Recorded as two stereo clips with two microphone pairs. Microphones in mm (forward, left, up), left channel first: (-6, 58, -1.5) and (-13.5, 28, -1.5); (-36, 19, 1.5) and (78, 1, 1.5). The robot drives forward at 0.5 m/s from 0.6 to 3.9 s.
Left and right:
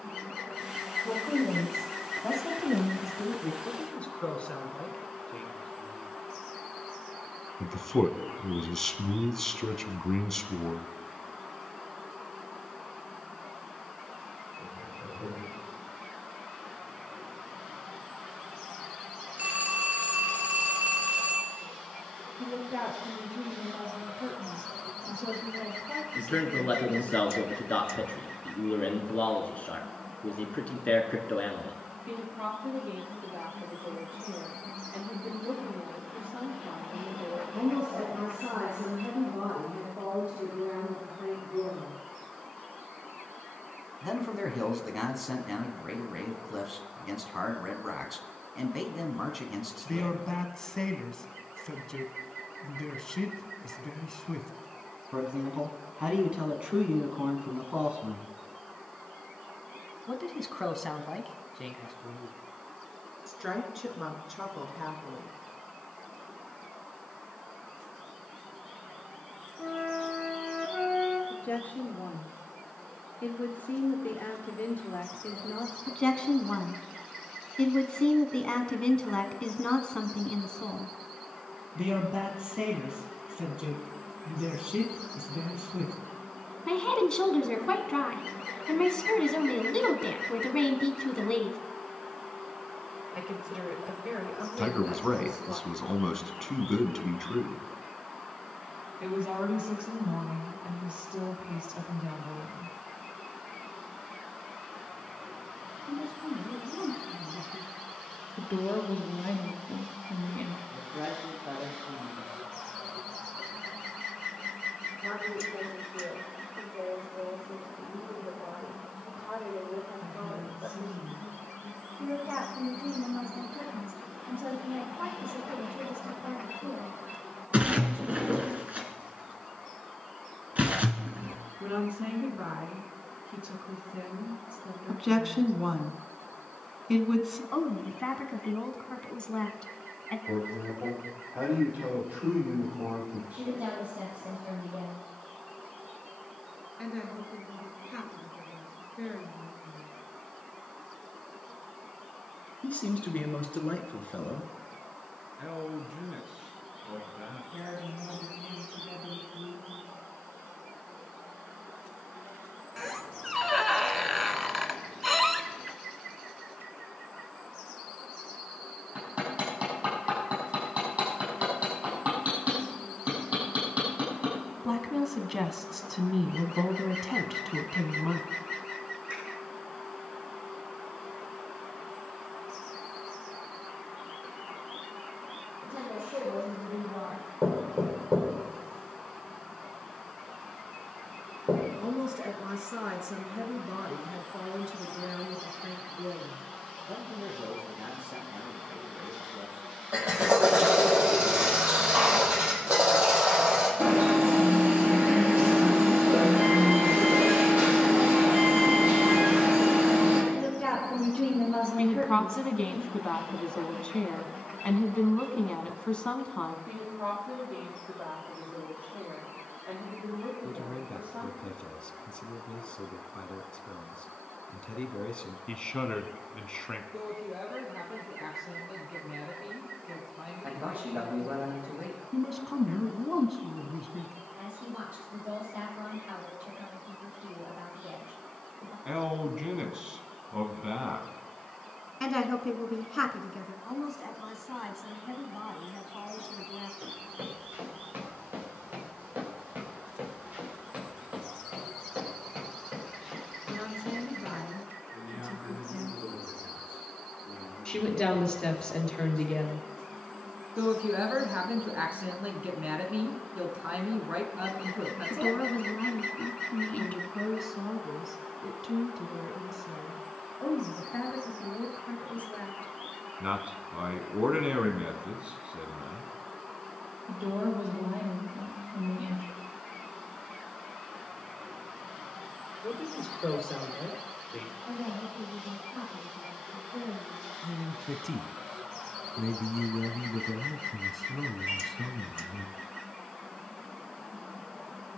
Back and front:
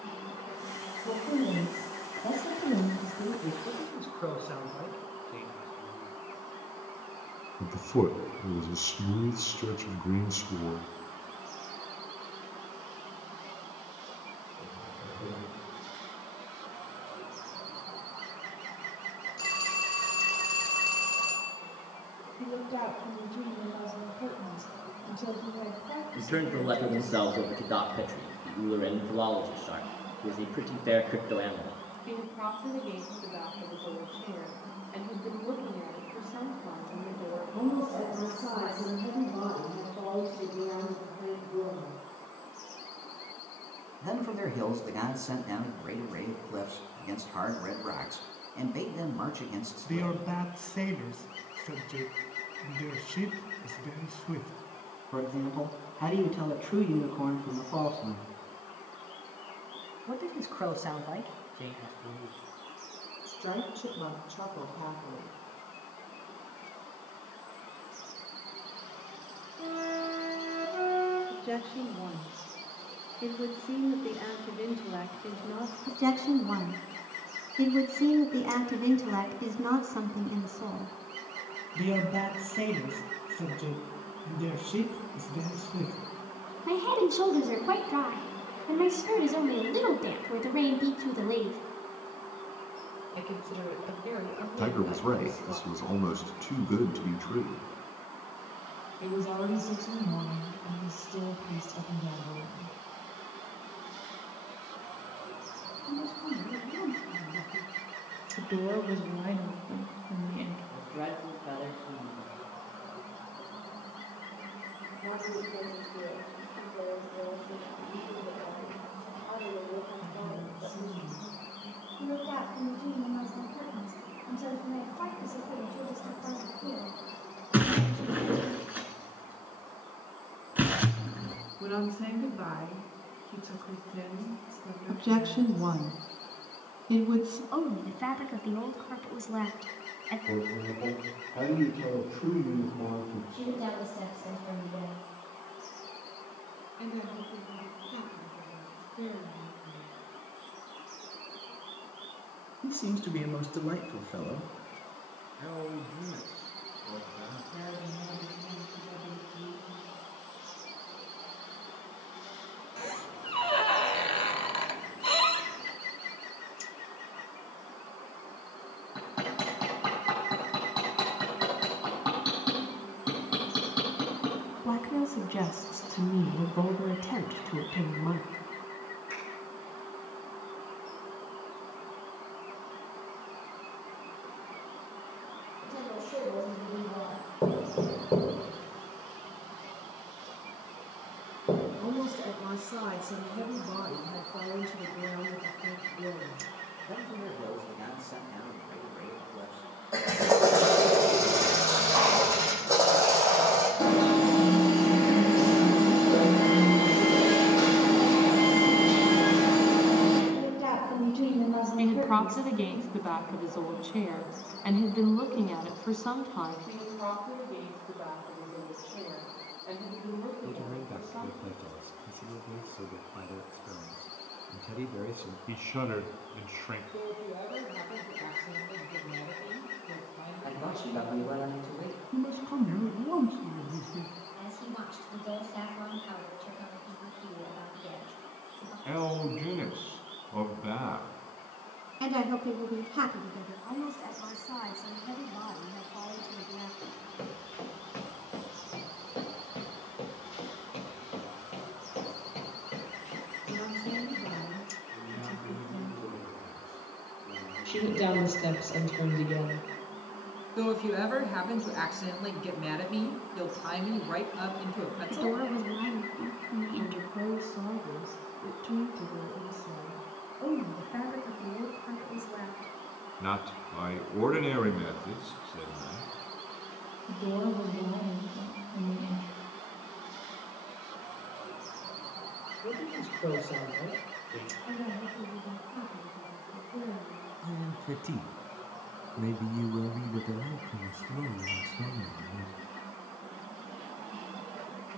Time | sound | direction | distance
1.1 | a woman speaking | 150° left | 4 m
3.6 | a man speaking | 95° left | 2 m
7.6 | a man speaking | 140° left | 1.3 m
14.6 | laughter | 95° right | 8 m
19.4 | a phone ringing | 135° right | 2.5 m
22.4 | a woman speaking | 145° right | 3.5 m
26.2 | a man speaking | 45° left | 2.5 m
32.1 | a woman speaking | 90° right | 4 m
37.5 | a woman speaking | 80° right | 6.5 m
44.0 | a man speaking | 25° right | 1.7 m
49.9 | a man speaking | 100° left | 1.2 m
55.1 | a man speaking | 120° right | 2.0 m
60.1 | a man speaking | straight ahead | 1.2 m
63.3 | a woman speaking | 170° left | 2.5 m
69.6 | a flute | 30° right | 2 m
71.3 | a woman speaking | 90° left | 2.5 m
75.9 | a woman speaking | 35° left | 1.5 m
81.8 | a man speaking | 45° right | 4 m
86.7 | a woman speaking | 30° left | 1.7 m
93.1 | a woman speaking | 45° right | 3.5 m
94.6 | a man speaking | 135° left | 1.5 m
99.0 | a woman speaking | 160° right | 4 m
105.9 | a man speaking | 165° right | 2.5 m
108.4 | a woman speaking | 60° left | 2.5 m
110.7 | a man speaking | 90° right | 4.5 m
115.0 | a woman speaking | 165° right | 5.5 m
120.0 | a woman speaking | 85° right | 6.5 m
122.0 | a woman speaking | 115° right | 6.5 m
127.5 | a splash | 80° right | 1.8 m
131.6 | a woman speaking | 80° right | 2.5 m
134.9 | a woman speaking | 20° right | 1.3 m
137.5 | a woman speaking | 85° left | 1.5 m
140.3 | a man speaking | 125° right | 5 m
143.3 | a woman speaking | 70° right | 5.5 m
146.8 | a woman speaking | 150° left | 3.5 m
152.6 | a man speaking | 100° left | 2 m
155.4 | a man speaking | 55° right | 2 m
157.5 | a woman speaking | 95° right | 7 m
162.8 | a squeak | 165° left | 1.2 m
168.9 | hammering | 65° right | 6.5 m
174.6 | a woman speaking | 175° left | 1.0 m
179.1 | a finger snap | 80° right | 7 m
185.6 | a woman speaking | 105° right | 8 m
187.4 | knocking | 135° right | 6.5 m
191.8 | a woman speaking | 50° right | 2.5 m
196.8 | a man speaking | 75° right | 4 m
199.9 | a drill | 75° right | 3.5 m
203.8 | an alarm | 125° right | 7.5 m
210.3 | a woman speaking | 145° left | 2.5 m
211.8 | a woman speaking | 90° left | 1.6 m
216.7 | a woman speaking | 75° right | 7 m
220.4 | a man speaking | 55° left | 1.5 m
225.5 | a man speaking | 35° left | 1.3 m
226.9 | a woman speaking | straight behind | 3.5 m
230.4 | a man speaking | 130° right | 6 m
232.1 | a man speaking | 20° right | 1.3 m
234.4 | a woman speaking | 95° right | 7 m
238.8 | a man speaking | 70° right | 1.7 m
242.0 | a woman speaking | straight ahead | 1.4 m
243.6 | a woman speaking | 150° left | 1.5 m
246.8 | running footsteps | 105° right | 4 m
253.5 | a woman speaking | 160° right | 2.5 m
254.9 | a man speaking | 120° right | 8.5 m
257.6 | a woman speaking | 140° left | 3 m
260.6 | a woman speaking | 95° right | 2 m
265.1 | a woman speaking | 60° left | 1.6 m
266.8 | a woman speaking | 40° right | 1.3 m
270.4 | a woman speaking | 100° left | 3 m
273.2 | a man speaking | 100° right | 1.3 m
277.1 | a woman speaking | 130° right | 6.5 m
282.6 | a man speaking | 140° left | 3.5 m
284.6 | a woman speaking | 115° right | 6.5 m
287.4 | a man speaking | straight ahead | 1.0 m
291.5 | dishes clattering | 95° right | 8 m